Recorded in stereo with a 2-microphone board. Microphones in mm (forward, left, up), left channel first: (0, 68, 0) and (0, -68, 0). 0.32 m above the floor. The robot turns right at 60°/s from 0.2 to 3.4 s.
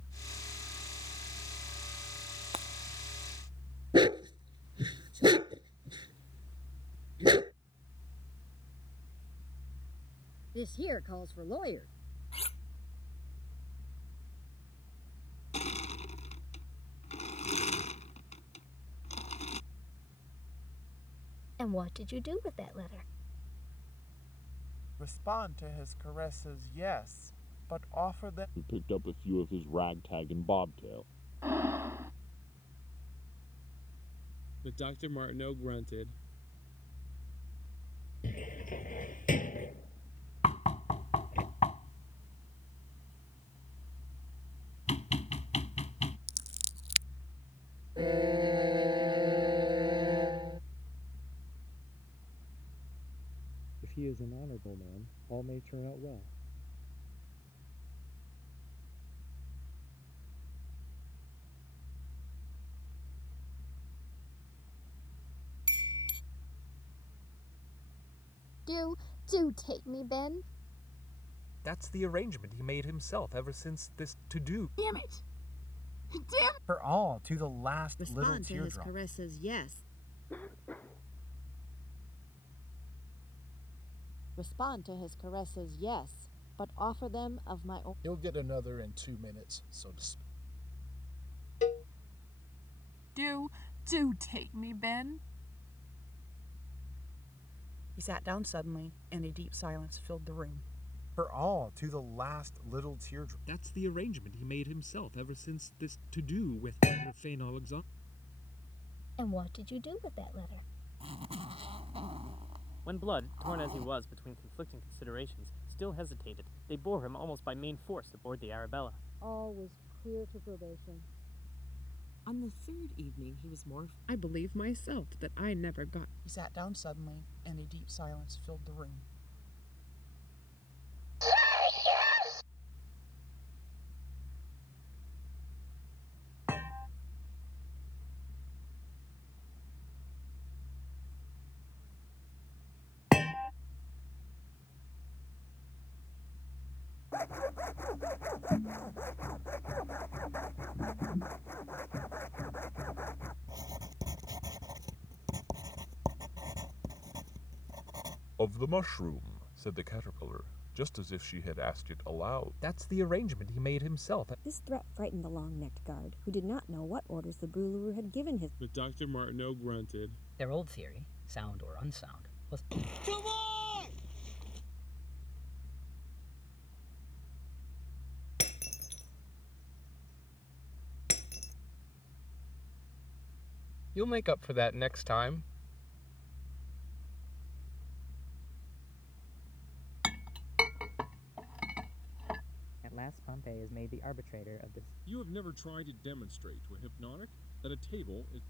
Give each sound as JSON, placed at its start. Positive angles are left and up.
{"t": 2.5, "sound": "breaking glass", "side_deg": -50}
{"t": 3.9, "sound": "a dog barking", "side_deg": -35}
{"t": 10.6, "sound": "a woman speaking", "side_deg": 30}
{"t": 12.3, "sound": "cutlery clinking", "side_deg": 45}
{"t": 15.5, "sound": "crushing", "side_deg": 55}
{"t": 21.6, "sound": "a woman speaking", "side_deg": 0}
{"t": 25.0, "sound": "a woman speaking", "side_deg": 15}
{"t": 28.6, "sound": "a man speaking", "side_deg": 40}
{"t": 31.4, "sound": "breathing", "side_deg": -20}
{"t": 34.6, "sound": "a man speaking", "side_deg": 55}
{"t": 38.2, "sound": "a cupboard door", "side_deg": 85}
{"t": 40.4, "sound": "knocking", "side_deg": 55}
{"t": 46.3, "sound": "scissors", "side_deg": -50}
{"t": 48.0, "sound": "a violin", "side_deg": -35}
{"t": 53.8, "sound": "a man speaking", "side_deg": 50}
{"t": 65.7, "sound": "a chime", "side_deg": 40}
{"t": 68.7, "sound": "a woman speaking", "side_deg": 30}
{"t": 71.7, "sound": "a man speaking", "side_deg": 20}
{"t": 74.8, "sound": "a shout", "side_deg": 30}
{"t": 76.7, "sound": "a man speaking", "side_deg": -15}
{"t": 78.0, "sound": "a woman speaking", "side_deg": 75}
{"t": 80.3, "sound": "a cough", "side_deg": 10}
{"t": 84.4, "sound": "a woman speaking", "side_deg": 30}
{"t": 88.0, "sound": "a man speaking", "side_deg": -35}
{"t": 91.6, "sound": "a cowbell", "side_deg": 65}
{"t": 93.2, "sound": "a woman speaking", "side_deg": -20}
{"t": 98.0, "sound": "a woman speaking", "side_deg": -15}
{"t": 101.2, "sound": "a man speaking", "side_deg": -20}
{"t": 103.5, "sound": "a man speaking", "side_deg": 70}
{"t": 106.8, "sound": "a thud", "side_deg": 65}
{"t": 109.2, "sound": "a woman speaking", "side_deg": 40}
{"t": 111.0, "sound": "a zipper", "side_deg": -45}
{"t": 112.9, "sound": "a man speaking", "side_deg": 10}
{"t": 119.2, "sound": "a woman speaking", "side_deg": -25}
{"t": 122.3, "sound": "a woman speaking", "side_deg": 45}
{"t": 124.1, "sound": "a woman speaking", "side_deg": 75}
{"t": 126.2, "sound": "a woman speaking", "side_deg": 35}
{"t": 131.2, "sound": "a scream", "side_deg": -30}
{"t": 136.5, "sound": "a thud", "side_deg": -15}
{"t": 143.1, "sound": "a thud", "side_deg": -5}
{"t": 147.1, "sound": "scissors", "side_deg": 15}
{"t": 153.4, "sound": "writing", "side_deg": -30}
{"t": 158.4, "sound": "a man speaking", "side_deg": 25}
{"t": 162.6, "sound": "a man speaking", "side_deg": 25}
{"t": 164.4, "sound": "a woman speaking", "side_deg": 15}
{"t": 168.6, "sound": "a man speaking", "side_deg": 55}
{"t": 170.4, "sound": "a man speaking", "side_deg": 5}
{"t": 172.7, "sound": "a shout", "side_deg": 5}
{"t": 178.4, "sound": "breaking glass", "side_deg": 50}
{"t": 183.9, "sound": "a man speaking", "side_deg": 10}
{"t": 190.0, "sound": "a clink", "side_deg": -10}
{"t": 192.8, "sound": "a man speaking", "side_deg": 60}
{"t": 195.1, "sound": "a man speaking", "side_deg": 45}